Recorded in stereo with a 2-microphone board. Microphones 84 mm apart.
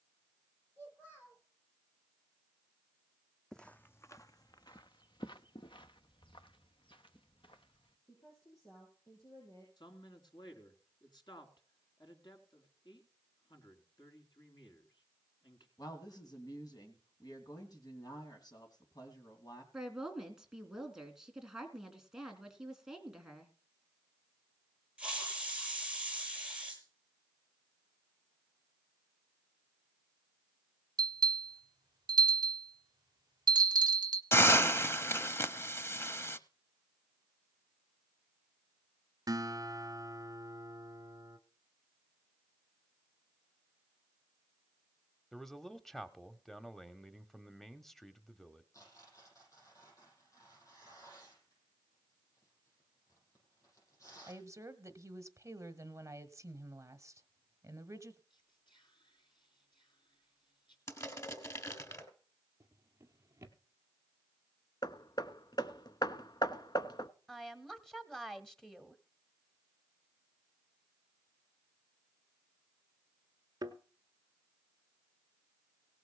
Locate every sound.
0.8 s a child speaking: 30° left (ahead or behind), 10 m
3.5 s footsteps: 5° left (ahead or behind), 0.6 m; by 8.0 s 80° left, 2.5 m
8.1 s a woman speaking: 35° left (ahead or behind), 5.5 m
9.8 s a man speaking: 60° left (ahead or behind), 3.5 m
15.8 s a woman speaking: 50° left (ahead or behind), 2.5 m
19.7 s a woman speaking: 5° right (ahead or behind), 2.5 m
25.0 s a hiss: 15° right (ahead or behind), 5 m
31.0 s a bell: 50° right (ahead or behind), 0.8 m
34.3 s a hiss: 30° left (ahead or behind), 0.8 m
39.3 s a guitar: 45° right (ahead or behind), 0.7 m
45.3 s a man speaking: 5° left (ahead or behind), 1.0 m
48.7 s tearing paper: 40° left (ahead or behind), 9.5 m
54.3 s a woman speaking: 35° right (ahead or behind), 1.3 m
58.3 s whispering: 65° left (ahead or behind), 3.5 m
60.9 s crushing: 40° left (ahead or behind), 3.5 m
62.6 s a drawer: 35° right (ahead or behind), 1.9 m
64.8 s hammering: 60° left (ahead or behind), 0.8 m
67.3 s a woman speaking: 5° left (ahead or behind), 1.3 m
73.6 s a thud: 50° right (ahead or behind), 1.4 m